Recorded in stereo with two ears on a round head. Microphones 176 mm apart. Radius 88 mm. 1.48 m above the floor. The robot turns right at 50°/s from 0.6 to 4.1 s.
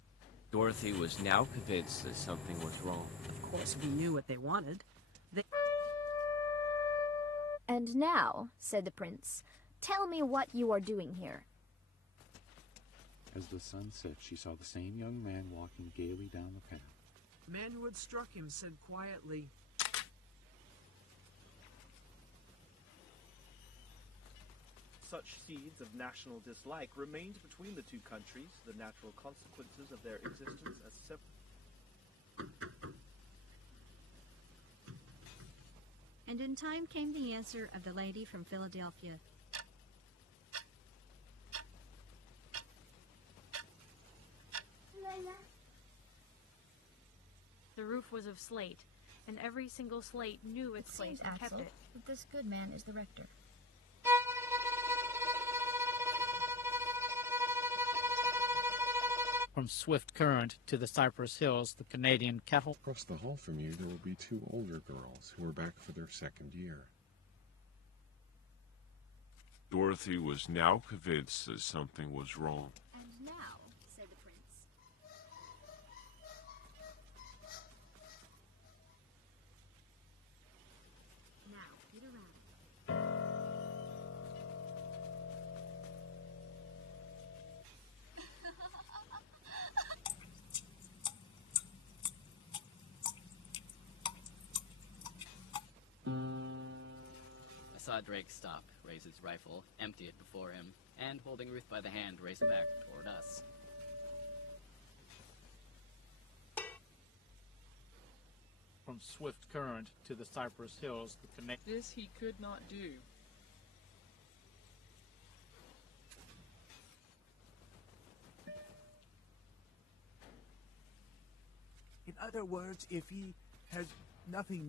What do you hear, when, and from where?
0.5 s a man speaking: 90° left; by 3.2 s 140° right
3.3 s a woman speaking: 150° right; by 5.4 s 110° right
5.5 s a trumpet: 15° left (ahead or behind)
7.7 s a woman speaking: 10° right (ahead or behind)
13.3 s a man speaking: 55° left (ahead or behind)
17.5 s a woman speaking: 85° right
19.8 s a camera shutter: 65° left (ahead or behind)
25.0 s a man speaking: 10° right (ahead or behind)
30.2 s knocking: 70° right (ahead or behind)
36.3 s a woman speaking: 65° right (ahead or behind)
39.5 s ticking: 80° right
44.9 s a child speaking: 15° right (ahead or behind)
47.8 s a woman speaking: 75° left (ahead or behind)
50.8 s a woman speaking: 65° right (ahead or behind)
54.0 s a violin: 15° right (ahead or behind)
59.6 s a man speaking: 45° left (ahead or behind)
62.8 s a man speaking: 50° right (ahead or behind)
69.7 s a man speaking: 65° left (ahead or behind)
72.9 s a woman speaking: 75° right (ahead or behind)
74.8 s a squeak: 45° left (ahead or behind)
81.5 s a woman speaking: 70° right (ahead or behind)
82.9 s a piano: 70° left (ahead or behind)
88.2 s laughter: 80° right
90.0 s dripping: 25° left (ahead or behind)
96.1 s a piano: 60° right (ahead or behind)
97.7 s a man speaking: 80° left
102.4 s a piano: 75° right (ahead or behind)
106.6 s dishes clattering: 10° left (ahead or behind)
108.9 s a man speaking: 5° left (ahead or behind)
111.7 s a woman speaking: 60° left (ahead or behind)
118.5 s a guitar: 60° right (ahead or behind)
122.1 s a man speaking: 15° left (ahead or behind)